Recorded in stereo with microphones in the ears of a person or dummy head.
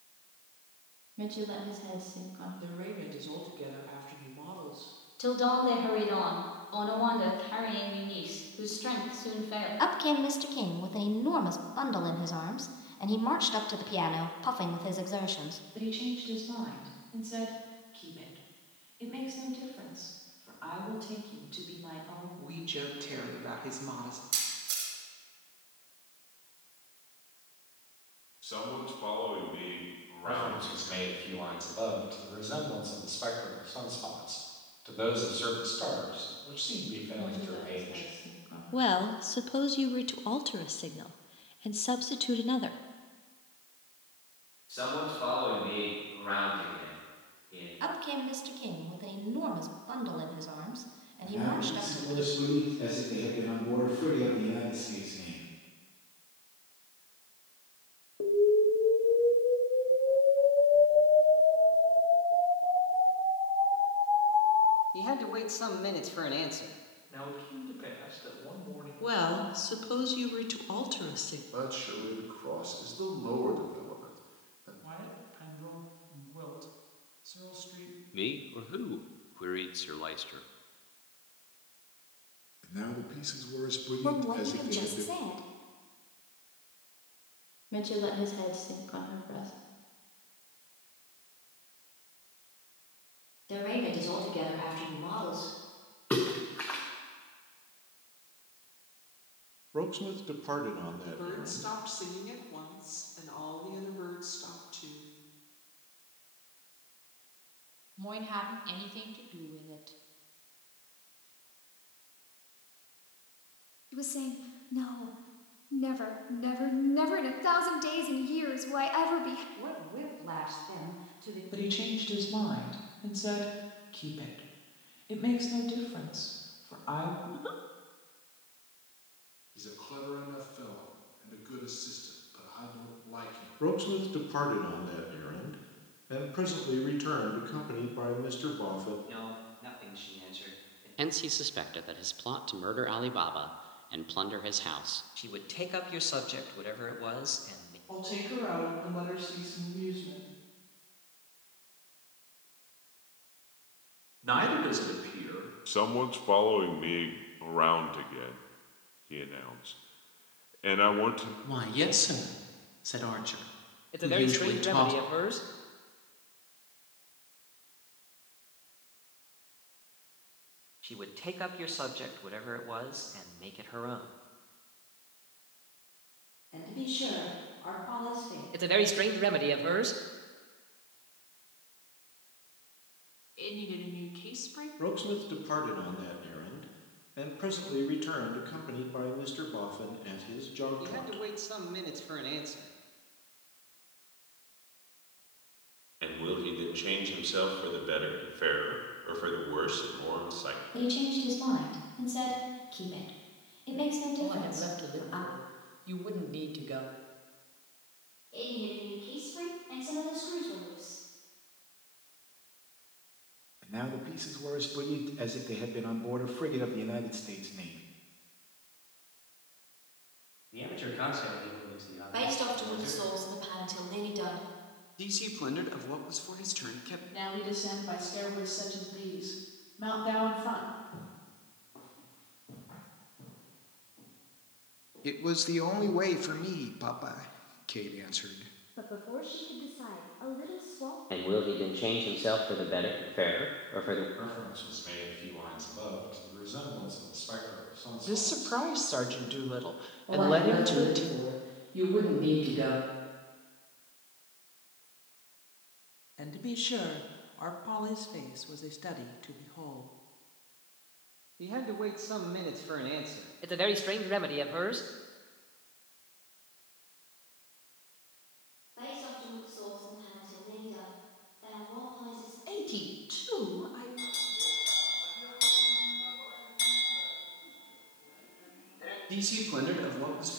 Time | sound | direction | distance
1.2 | a woman speaking | 50° right (ahead or behind) | 1.0 m
2.6 | a woman speaking | 80° right | 1.4 m
5.2 | a woman speaking | 75° left (ahead or behind) | 2 m
9.8 | a woman speaking | 20° left (ahead or behind) | 0.8 m
15.7 | a woman speaking | 10° right (ahead or behind) | 4.5 m
22.4 | a woman speaking | 35° right (ahead or behind) | 1.9 m
24.3 | a camera shutter | 55° right (ahead or behind) | 3 m
28.4 | a man speaking | 45° left (ahead or behind) | 3 m
30.2 | a man speaking | 5° left (ahead or behind) | 4 m
37.2 | a woman speaking | 75° left (ahead or behind) | 1.8 m
38.7 | a woman speaking | 30° left (ahead or behind) | 0.5 m
44.7 | a man speaking | 20° left (ahead or behind) | 4.5 m
47.8 | a woman speaking | 60° right (ahead or behind) | 1.4 m
51.2 | a man speaking | 45° left (ahead or behind) | 4 m
58.2 | an explosion | 70° left (ahead or behind) | 1.2 m
64.9 | a man speaking | 80° left | 0.8 m
67.1 | a man speaking | 15° left (ahead or behind) | 3.5 m
69.0 | a woman speaking | 75° left (ahead or behind) | 1.1 m
71.5 | a man speaking | 65° right (ahead or behind) | 1.3 m
74.8 | a woman speaking | 75° right (ahead or behind) | 2.0 m
78.1 | a man speaking | 60° left (ahead or behind) | 0.5 m
82.6 | a man speaking | 55° left (ahead or behind) | 1.3 m
84.0 | a woman speaking | 50° left (ahead or behind) | 1.0 m
87.7 | a woman speaking | 60° left (ahead or behind) | 0.8 m
93.5 | a woman speaking | 65° left (ahead or behind) | 2.5 m
96.1 | a splash | 10° left (ahead or behind) | 1.3 m
99.7 | a man speaking | 15° right (ahead or behind) | 0.6 m
101.0 | a woman speaking | 60° left (ahead or behind) | 2 m
108.0 | a woman speaking | 25° right (ahead or behind) | 0.9 m
113.9 | a woman speaking | 85° left | 0.8 m
119.6 | a woman speaking | 75° right (ahead or behind) | 1.2 m
121.5 | a woman speaking | 30° left (ahead or behind) | 2.5 m
127.2 | a giggle | 10° left (ahead or behind) | 0.7 m
129.6 | a man speaking | 80° left | 2 m
133.6 | a man speaking | 70° left (ahead or behind) | 1.2 m
139.1 | a man speaking | 15° right (ahead or behind) | 4.5 m
141.0 | a man speaking | 30° right (ahead or behind) | 0.5 m
145.2 | a man speaking | 55° left (ahead or behind) | 0.8 m
147.9 | a woman speaking | 30° left (ahead or behind) | 4.5 m
154.2 | a man speaking | 65° right (ahead or behind) | 1.5 m
155.7 | a man speaking | 40° left (ahead or behind) | 0.5 m
161.4 | a woman speaking | 55° left (ahead or behind) | 0.8 m
163.9 | a man speaking | 40° left (ahead or behind) | 0.6 m
170.8 | a man speaking | 5° right (ahead or behind) | 0.6 m
176.5 | a woman speaking | 55° left (ahead or behind) | 3 m
178.5 | a man speaking | 55° right (ahead or behind) | 0.6 m
183.4 | a woman speaking | 75° left (ahead or behind) | 1.2 m
184.8 | a man speaking | 55° left (ahead or behind) | 1.3 m
190.8 | a man speaking | 55° right (ahead or behind) | 0.9 m
196.0 | a man speaking | 80° right | 1.8 m
200.7 | a woman speaking | 35° left (ahead or behind) | 2.5 m
204.2 | a man speaking | 75° right (ahead or behind) | 1.6 m
208.3 | a woman speaking | 25° left (ahead or behind) | 2.5 m
213.6 | a man speaking | 10° right (ahead or behind) | 0.9 m
220.5 | a man speaking | 55° left (ahead or behind) | 2.5 m
222.1 | a woman speaking | 85° right | 2.5 m
225.0 | a man speaking | 75° left (ahead or behind) | 1.0 m
227.1 | a woman speaking | 35° left (ahead or behind) | 3 m
230.9 | footsteps | 55° left (ahead or behind) | 2 m
235.0 | a man speaking | 40° left (ahead or behind) | 0.6 m
238.8 | a woman speaking | 50° left (ahead or behind) | 0.7 m
241.1 | a man speaking | 15° left (ahead or behind) | 0.6 m
244.2 | a man speaking | 5° left (ahead or behind) | 2.5 m
248.1 | a woman speaking | centre (ahead or behind) | 0.8 m
250.1 | a man speaking | 40° right (ahead or behind) | 3 m
256.2 | a woman speaking | 60° left (ahead or behind) | 0.6 m
261.4 | a man speaking | 70° right (ahead or behind) | 0.5 m
263.4 | a man speaking | 5° right (ahead or behind) | 0.6 m
268.8 | a woman speaking | 70° left (ahead or behind) | 3.5 m
272.5 | a woman speaking | 25° left (ahead or behind) | 1.3 m
274.0 | a bell | 60° left (ahead or behind) | 1.0 m
279.1 | a man speaking | 65° right (ahead or behind) | 1.2 m